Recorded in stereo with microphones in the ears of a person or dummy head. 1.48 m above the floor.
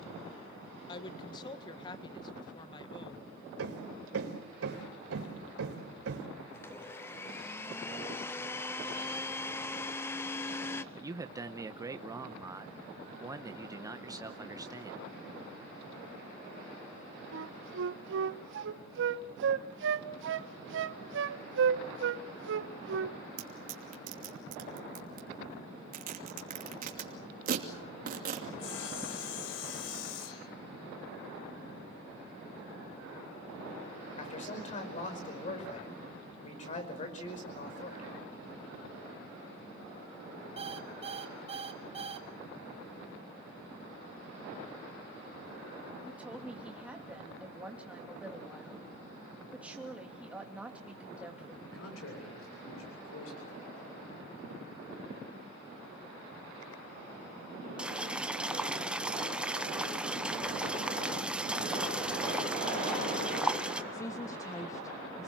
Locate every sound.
0.9 s a woman speaking: 25° left (ahead or behind), 1.6 m
3.6 s hammering: 75° right (ahead or behind), 3.5 m
6.5 s a blender: 15° left (ahead or behind), 0.6 m
10.9 s a man speaking: 10° right (ahead or behind), 0.8 m
17.3 s a flute: 75° right (ahead or behind), 1.0 m
23.4 s tearing paper: 40° right (ahead or behind), 2.5 m
28.6 s sawing: 75° left (ahead or behind), 1.5 m
34.2 s a man speaking: 45° left (ahead or behind), 5 m
40.6 s an alarm clock: 25° right (ahead or behind), 1.1 m
46.1 s a woman speaking: 5° right (ahead or behind), 2.5 m
51.6 s a man speaking: 80° left, 6.5 m
57.8 s boiling: centre (ahead or behind), 0.6 m
63.9 s a woman speaking: 20° left (ahead or behind), 0.6 m